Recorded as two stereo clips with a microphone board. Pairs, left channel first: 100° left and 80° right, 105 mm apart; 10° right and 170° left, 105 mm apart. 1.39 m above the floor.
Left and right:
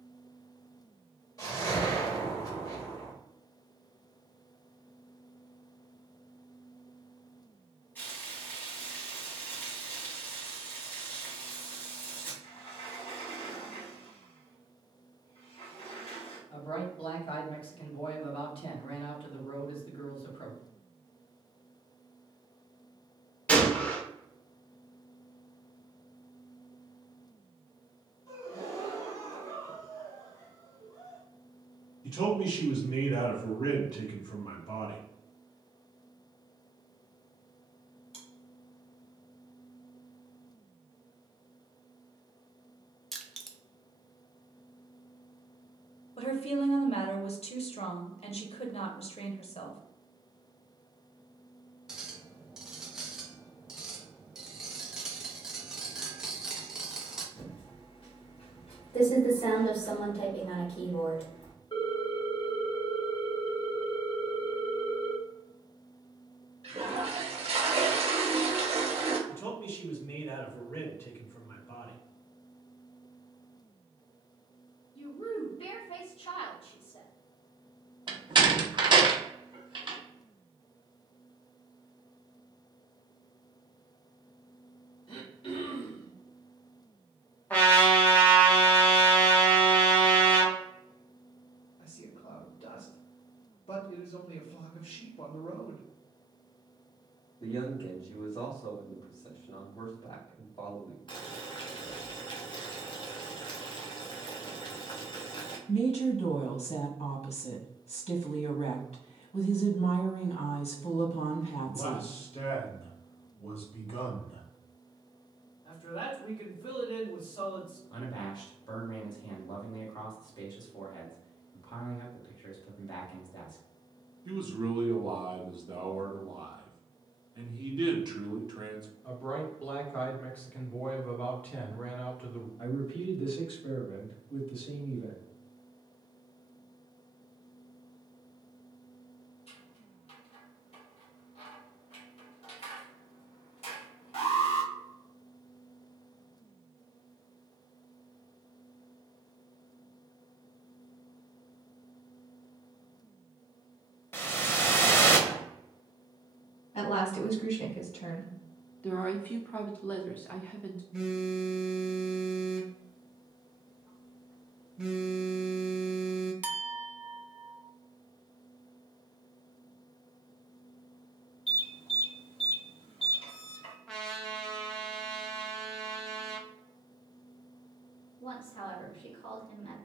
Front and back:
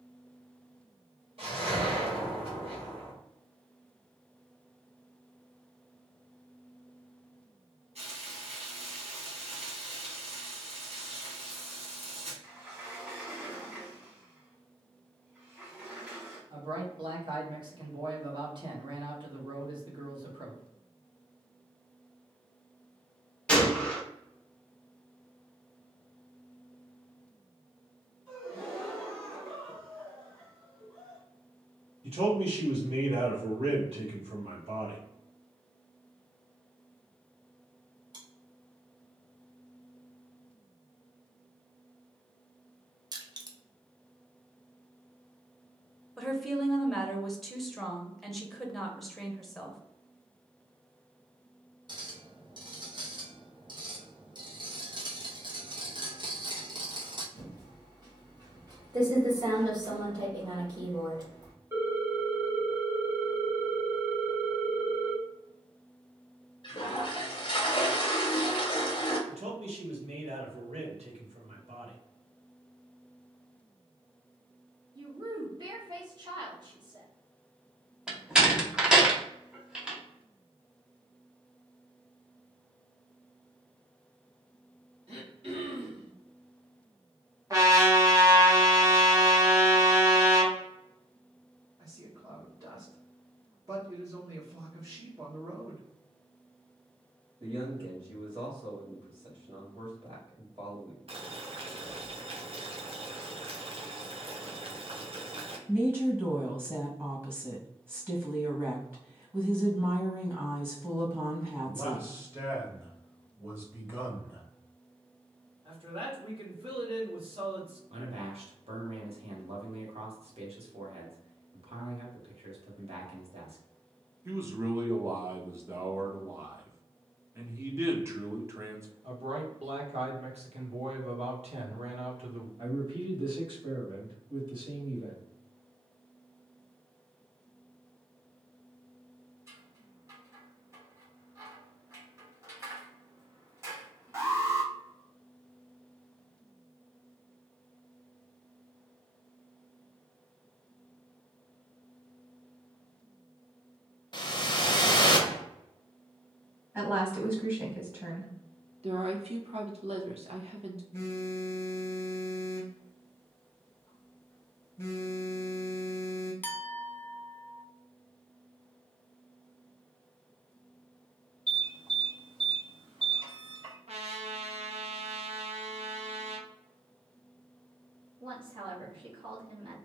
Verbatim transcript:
A bright, black-eyed Mexican boy of about ten ran out to the road as the girls approached. He told me she was made out of a rib taken from my body. But her feeling on the matter was too strong, and she could not restrain herself. This is the sound of someone typing on a keyboard. He told me she was made out of a rib taken from my body. You rude, barefaced child, she said. I see a cloud of dust, but it is only a flock of sheep on the road. The young Genji was also in the procession on horseback and following. Major Doyle sat opposite, stiffly erect, with his admiring eyes full upon Patsy. Last stand was begun. After that, we can fill it in with solids. Unabashed, Byrne ran his hand lovingly across the spacious foreheads, and piling up the pictures, put them back in his desk. He was really alive as thou art alive, and he did truly trans... A bright, black-eyed Mexican boy of about ten ran out to the... I repeated this experiment with the same event. At last, it was Grushenka's turn. There are a few private letters I haven't... Once, however, she called him at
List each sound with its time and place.
1.4 s a whoosh: 155° left, 2.0 m
8.0 s frying: 170° left, 1.7 m
12.4 s a sliding door: 95° left, 1.9 m
16.5 s a man speaking: 130° left, 1.3 m
23.5 s a gunshot: 50° left, 0.9 m
28.3 s a gasp: 70° left, 1.5 m
32.0 s a man speaking: 155° left, 1.5 m
38.1 s chewing: 130° left, 1.1 m
43.1 s crushing: 170° right, 0.6 m
46.2 s a woman speaking: 80° left, 0.8 m
51.9 s a clink: 160° right, 0.9 m
57.3 s typing on a keyboard: 125° left, 1.8 m
61.7 s a ringtone: 120° left, 1.0 m
66.6 s a toilet flushing: 50° right, 0.9 m
69.3 s a man speaking: 170° left, 1.4 m
75.0 s a woman speaking: 125° left, 1.6 m
78.1 s a door slam: 110° right, 0.8 m
85.1 s throat clearing: 140° left, 1.7 m
87.5 s a trumpet: 160° left, 1.4 m
91.8 s a man speaking: 120° left, 1.3 m
97.4 s a man speaking: 135° left, 1.9 m
101.1 s boiling: 140° left, 0.9 m
105.7 s a woman speaking: 100° left, 1.9 m
111.6 s a man speaking: 100° left, 1.7 m
115.7 s a man speaking: 140° left, 1.6 m
117.9 s a man speaking: 150° left, 1.5 m
124.2 s a man speaking: 125° right, 0.9 m
129.0 s a man speaking: 175° left, 1.3 m
132.6 s a man speaking: 130° left, 1.9 m
139.5 s scissors: 110° left, 1.4 m
144.1 s an alarm: 110° left, 1.0 m
154.1 s a whoosh: 35° left, 0.6 m
156.7 s a woman speaking: 100° left, 1.9 m
158.8 s a woman speaking: 175° left, 0.9 m
160.9 s a phone buzzing: straight ahead, 0.8 m
166.4 s a clink: 30° right, 0.5 m
171.5 s an alarm: 135° left, 1.9 m
173.9 s a trumpet: 175° right, 0.8 m
178.2 s a woman speaking: 135° left, 1.8 m